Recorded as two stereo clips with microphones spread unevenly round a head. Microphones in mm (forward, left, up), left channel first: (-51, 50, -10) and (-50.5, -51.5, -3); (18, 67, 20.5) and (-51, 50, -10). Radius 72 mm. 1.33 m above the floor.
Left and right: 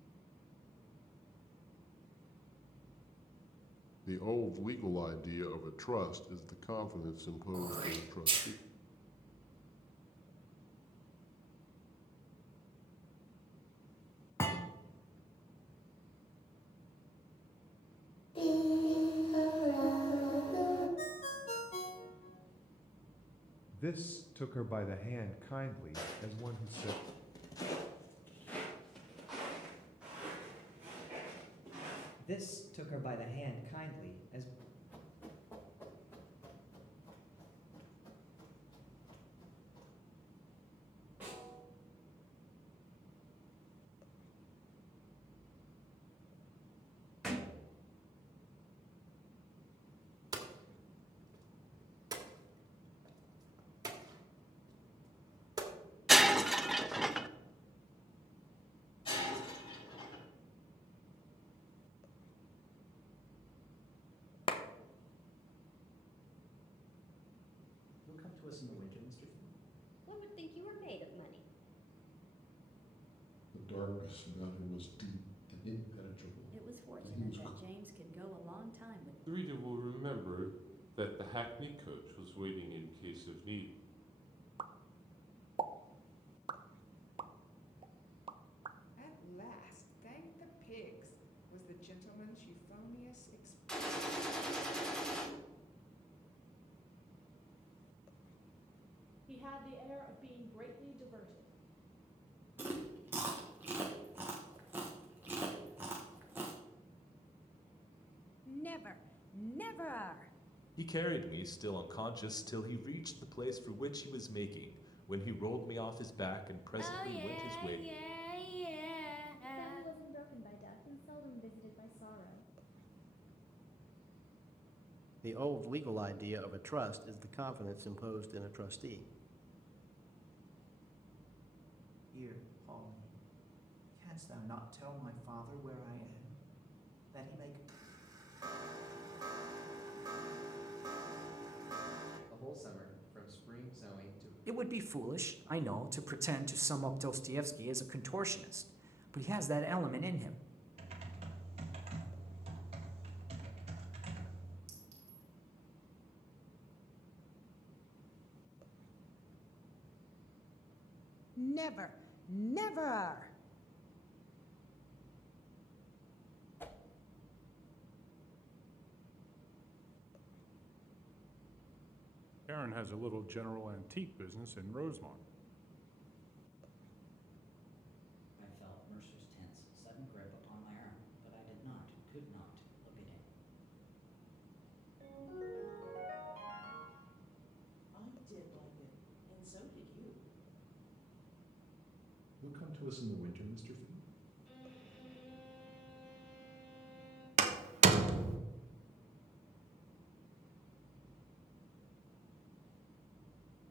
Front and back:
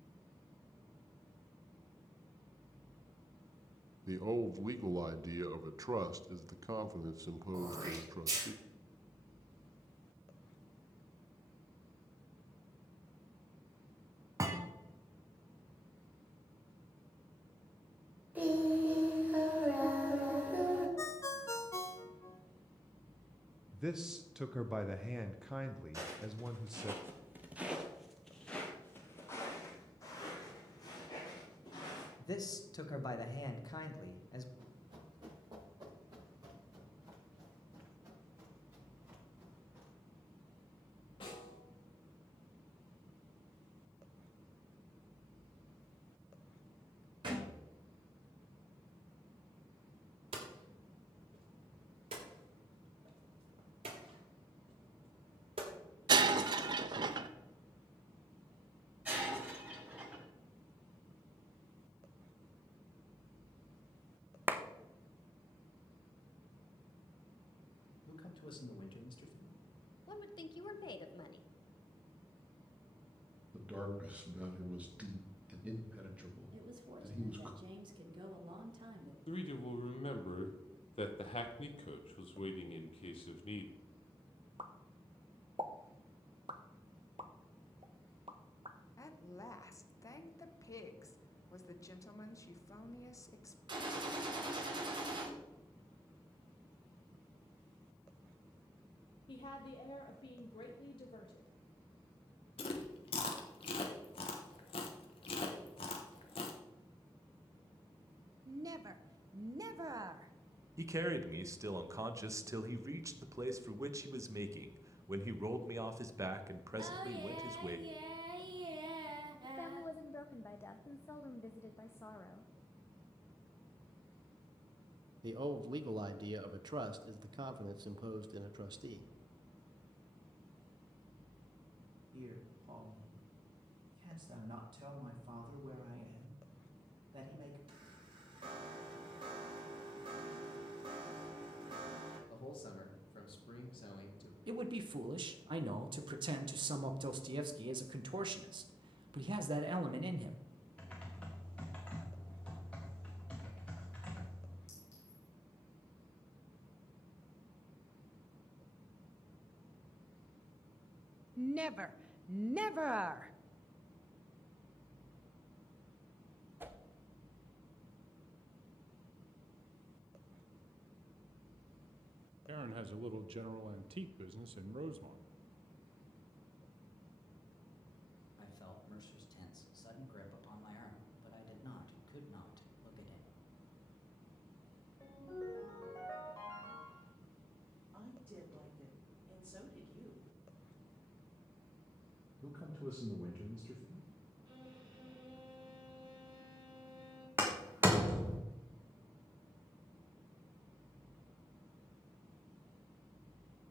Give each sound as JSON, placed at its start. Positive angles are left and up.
{"t": 4.1, "sound": "a man speaking", "azimuth_deg": 150, "distance_m": 0.7}
{"t": 7.5, "sound": "throat clearing", "azimuth_deg": -125, "distance_m": 1.7}
{"t": 14.4, "sound": "a thud", "azimuth_deg": 140, "distance_m": 1.4}
{"t": 18.4, "sound": "singing", "azimuth_deg": 120, "distance_m": 2.5}
{"t": 21.0, "sound": "a ringtone", "azimuth_deg": 50, "distance_m": 1.0}
{"t": 23.7, "sound": "a man speaking", "azimuth_deg": 150, "distance_m": 0.6}
{"t": 25.9, "sound": "footsteps", "azimuth_deg": 140, "distance_m": 2.5}
{"t": 32.2, "sound": "a man speaking", "azimuth_deg": 50, "distance_m": 1.3}
{"t": 34.6, "sound": "running footsteps", "azimuth_deg": 165, "distance_m": 4.5}
{"t": 41.2, "sound": "a snare drum", "azimuth_deg": -10, "distance_m": 5.5}
{"t": 47.2, "sound": "a thud", "azimuth_deg": 180, "distance_m": 3.5}
{"t": 50.3, "sound": "hammering", "azimuth_deg": -135, "distance_m": 1.8}
{"t": 56.1, "sound": "breaking glass", "azimuth_deg": -170, "distance_m": 0.6}
{"t": 59.0, "sound": "breaking glass", "azimuth_deg": 125, "distance_m": 5.5}
{"t": 64.5, "sound": "a clap", "azimuth_deg": 125, "distance_m": 0.9}
{"t": 68.1, "sound": "a man speaking", "azimuth_deg": 20, "distance_m": 1.6}
{"t": 70.1, "sound": "a woman speaking", "azimuth_deg": 35, "distance_m": 1.0}
{"t": 73.5, "sound": "a man speaking", "azimuth_deg": 120, "distance_m": 1.6}
{"t": 76.5, "sound": "a woman speaking", "azimuth_deg": -160, "distance_m": 1.7}
{"t": 79.3, "sound": "a man speaking", "azimuth_deg": -25, "distance_m": 0.9}
{"t": 84.6, "sound": "a pop", "azimuth_deg": -110, "distance_m": 0.6}
{"t": 89.0, "sound": "a woman speaking", "azimuth_deg": 60, "distance_m": 1.2}
{"t": 93.7, "sound": "a gunshot", "azimuth_deg": 175, "distance_m": 2.5}
{"t": 99.3, "sound": "a woman speaking", "azimuth_deg": -5, "distance_m": 0.7}
{"t": 102.6, "sound": "chewing", "azimuth_deg": -10, "distance_m": 1.1}
{"t": 108.5, "sound": "a woman speaking", "azimuth_deg": 165, "distance_m": 0.9}
{"t": 110.8, "sound": "a man speaking", "azimuth_deg": 145, "distance_m": 1.1}
{"t": 116.8, "sound": "singing", "azimuth_deg": 170, "distance_m": 1.1}
{"t": 119.4, "sound": "a woman speaking", "azimuth_deg": 60, "distance_m": 0.6}
{"t": 125.2, "sound": "a man speaking", "azimuth_deg": -155, "distance_m": 0.7}
{"t": 132.1, "sound": "a man speaking", "azimuth_deg": -150, "distance_m": 1.5}
{"t": 137.7, "sound": "a chime", "azimuth_deg": -145, "distance_m": 2.0}
{"t": 142.3, "sound": "a man speaking", "azimuth_deg": 5, "distance_m": 1.7}
{"t": 144.5, "sound": "a man speaking", "azimuth_deg": -155, "distance_m": 0.9}
{"t": 150.8, "sound": "typing on a keyboard", "azimuth_deg": -60, "distance_m": 1.1}
{"t": 154.7, "sound": "a clink", "azimuth_deg": -50, "distance_m": 2.0}
{"t": 161.4, "sound": "a woman speaking", "azimuth_deg": 140, "distance_m": 0.5}
{"t": 166.6, "sound": "a whoosh", "azimuth_deg": 155, "distance_m": 0.8}
{"t": 172.5, "sound": "a man speaking", "azimuth_deg": -155, "distance_m": 0.6}
{"t": 178.4, "sound": "a man speaking", "azimuth_deg": 45, "distance_m": 1.8}
{"t": 185.0, "sound": "a ringtone", "azimuth_deg": -50, "distance_m": 3.5}
{"t": 187.9, "sound": "a woman speaking", "azimuth_deg": 130, "distance_m": 3.0}
{"t": 192.4, "sound": "a man speaking", "azimuth_deg": -85, "distance_m": 1.4}
{"t": 194.4, "sound": "a violin", "azimuth_deg": 175, "distance_m": 5.0}
{"t": 197.4, "sound": "a door slam", "azimuth_deg": -85, "distance_m": 0.9}